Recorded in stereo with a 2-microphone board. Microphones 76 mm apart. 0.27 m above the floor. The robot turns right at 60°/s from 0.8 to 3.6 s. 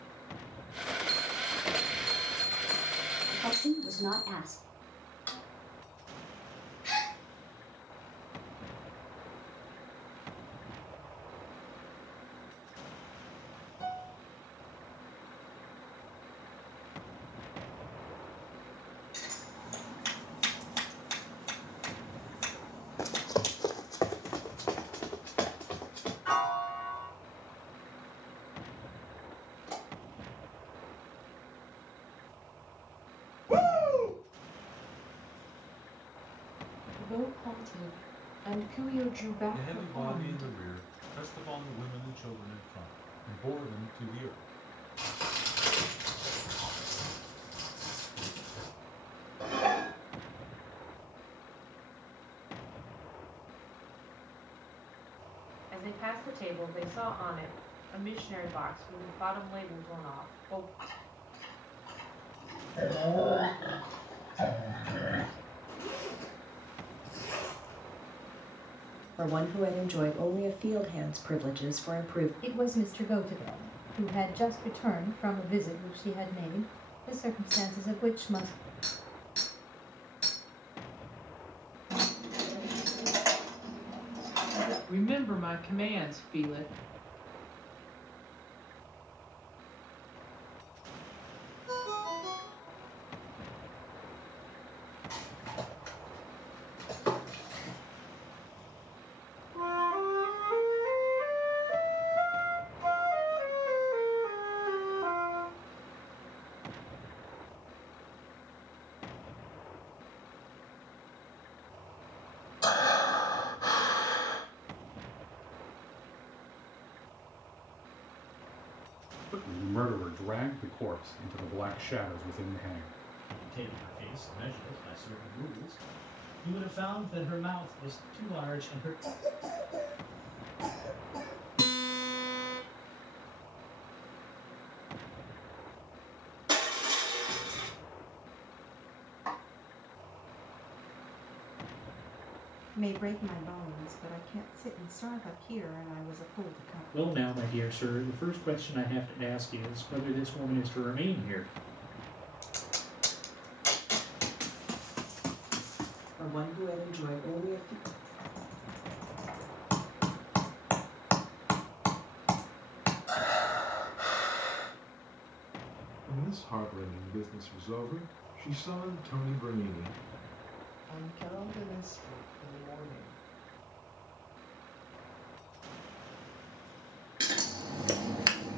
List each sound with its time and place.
1.1 s a bell: 75° right, 1.1 m; by 4.3 s 75° left, 1.1 m
3.3 s a woman speaking: 40° right (ahead or behind), 1.3 m; by 4.6 s 45° right (ahead or behind), 1.3 m
5.3 s a snare drum: 20° left (ahead or behind), 0.9 m
6.8 s a gasp: 10° left (ahead or behind), 2.5 m
13.8 s a piano: 45° left (ahead or behind), 1.5 m
19.1 s scissors: 40° left (ahead or behind), 3.5 m
23.0 s running footsteps: 40° left (ahead or behind), 0.6 m; by 26.1 s 20° left (ahead or behind), 2 m
26.2 s a piano: 15° left (ahead or behind), 3 m
29.7 s a pop: 30° left (ahead or behind), 3.5 m
33.5 s a shout: 35° right (ahead or behind), 1.4 m
37.0 s a woman speaking: centre (ahead or behind), 1.1 m
39.5 s a man speaking: 20° left (ahead or behind), 1.1 m
45.0 s a crack: 30° left (ahead or behind), 3 m
49.4 s dishes clattering: 70° right (ahead or behind), 2.5 m
55.7 s a woman speaking: 20° right (ahead or behind), 1.6 m
60.8 s chewing: 35° left (ahead or behind), 1.8 m
65.7 s a zipper: 35° left (ahead or behind), 1.1 m
69.2 s a woman speaking: 20° right (ahead or behind), 0.9 m
72.4 s a woman speaking: 20° left (ahead or behind), 1.0 m
77.5 s a clink: 15° left (ahead or behind), 3.5 m
81.9 s keys jangling: 50° right (ahead or behind), 1.5 m
84.9 s a woman speaking: 5° left (ahead or behind), 2 m
91.7 s a ringtone: 60° right (ahead or behind), 1.6 m
95.1 s a rattle: 35° left (ahead or behind), 3.5 m
99.5 s a flute: 65° right (ahead or behind), 1.0 m
112.6 s breathing: 55° left (ahead or behind), 0.6 m
119.3 s a man speaking: 10° right (ahead or behind), 0.9 m
123.3 s a man speaking: centre (ahead or behind), 2.5 m
129.0 s a cough: 50° left (ahead or behind), 3 m
131.6 s a guitar: 50° left (ahead or behind), 1.4 m
136.5 s crushing: 75° right (ahead or behind), 2 m
139.3 s a snare drum: 30° right (ahead or behind), 1.5 m
142.8 s a woman speaking: 15° left (ahead or behind), 1.1 m
146.9 s a man speaking: 25° left (ahead or behind), 3 m
152.4 s tape being pulled: 30° left (ahead or behind), 0.9 m
154.4 s running footsteps: 20° right (ahead or behind), 1.4 m; by 156.1 s 65° left (ahead or behind), 1.1 m
156.2 s a woman speaking: 25° left (ahead or behind), 2.5 m
157.8 s typing on a keyboard: 20° left (ahead or behind), 1.3 m
163.1 s breathing: 25° left (ahead or behind), 1.0 m
166.1 s a man speaking: 10° right (ahead or behind), 2.5 m
170.9 s a woman speaking: 20° left (ahead or behind), 1.1 m
177.2 s scissors: 70° right (ahead or behind), 0.7 m